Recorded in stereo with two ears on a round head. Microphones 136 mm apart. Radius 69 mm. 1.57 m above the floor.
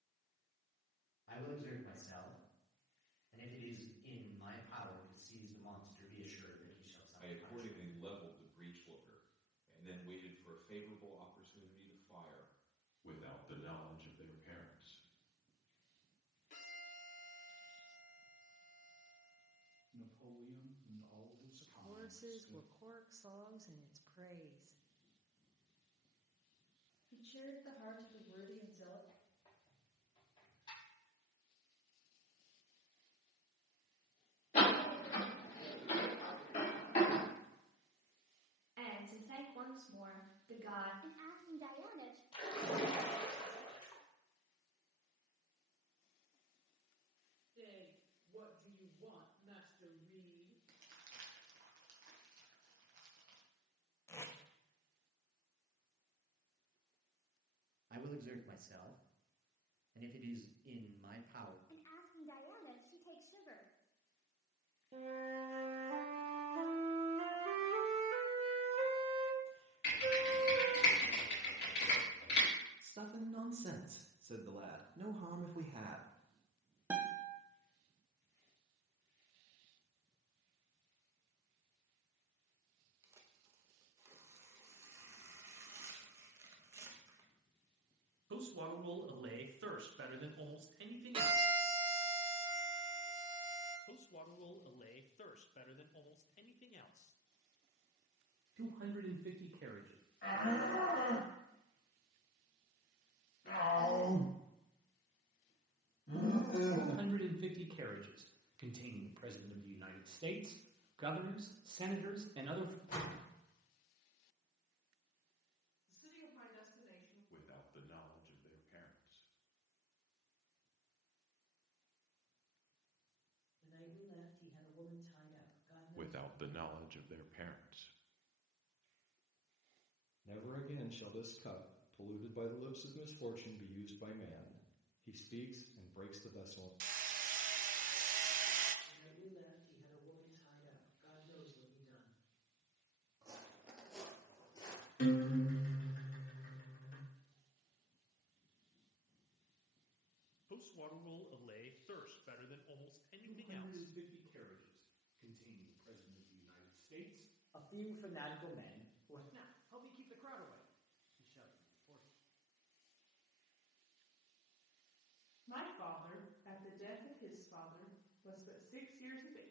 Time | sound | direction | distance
1.3 | a man speaking | 80° left | 3.5 m
7.2 | a man speaking | 10° left (ahead or behind) | 2 m
13.0 | a man speaking | 80° left | 2 m
16.5 | a violin | 55° left (ahead or behind) | 0.7 m
19.9 | a man speaking | 65° right (ahead or behind) | 2.5 m
21.6 | a woman speaking | 25° right (ahead or behind) | 0.7 m
27.1 | a woman speaking | 80° left | 2 m
29.1 | a squeak | 30° left (ahead or behind) | 1.2 m
34.5 | a door slam | 45° left (ahead or behind) | 2.5 m
38.8 | a woman speaking | 70° right (ahead or behind) | 1.9 m
41.0 | a woman speaking | 25° right (ahead or behind) | 0.6 m
42.3 | a splash | 35° left (ahead or behind) | 1.5 m
47.5 | a woman speaking | 60° right (ahead or behind) | 2.5 m
50.7 | crumpling | 55° right (ahead or behind) | 1.4 m
54.1 | tape being pulled | 20° left (ahead or behind) | 0.7 m
57.9 | a man speaking | 55° right (ahead or behind) | 0.8 m
61.7 | a woman speaking | 20° left (ahead or behind) | 0.9 m
64.9 | a flute | 40° right (ahead or behind) | 0.8 m
69.8 | typing on a keyboard | 70° left (ahead or behind) | 3.5 m
72.8 | a man speaking | 40° right (ahead or behind) | 0.8 m
76.9 | a guitar | 10° right (ahead or behind) | 0.7 m
83.0 | tearing paper | 20° right (ahead or behind) | 0.8 m
88.3 | a man speaking | 80° right | 0.9 m
91.1 | a violin | 35° right (ahead or behind) | 1.0 m
93.9 | a man speaking | 50° left (ahead or behind) | 0.6 m
98.6 | a man speaking | 65° right (ahead or behind) | 0.7 m
100.2 | a shout | 75° left (ahead or behind) | 3 m
106.7 | a man speaking | 30° right (ahead or behind) | 1.0 m
112.9 | a door slam | 55° left (ahead or behind) | 2.5 m
115.9 | a woman speaking | 75° left (ahead or behind) | 3 m
117.3 | a man speaking | 70° left (ahead or behind) | 1.3 m
123.6 | a woman speaking | 35° left (ahead or behind) | 3 m
126.0 | a man speaking | 60° right (ahead or behind) | 0.5 m
130.2 | a man speaking | 45° left (ahead or behind) | 0.8 m
136.8 | hammering | 50° right (ahead or behind) | 0.5 m
138.8 | a woman speaking | 80° left | 3 m
143.2 | footsteps | 25° right (ahead or behind) | 2.0 m
145.0 | a guitar | 55° left (ahead or behind) | 1.1 m
150.5 | a man speaking | 60° left (ahead or behind) | 0.6 m
153.2 | a man speaking | 75° right (ahead or behind) | 2 m
157.5 | a man speaking | 20° left (ahead or behind) | 1.3 m
159.3 | a man speaking | 30° right (ahead or behind) | 0.8 m
165.5 | a woman speaking | 55° left (ahead or behind) | 1.6 m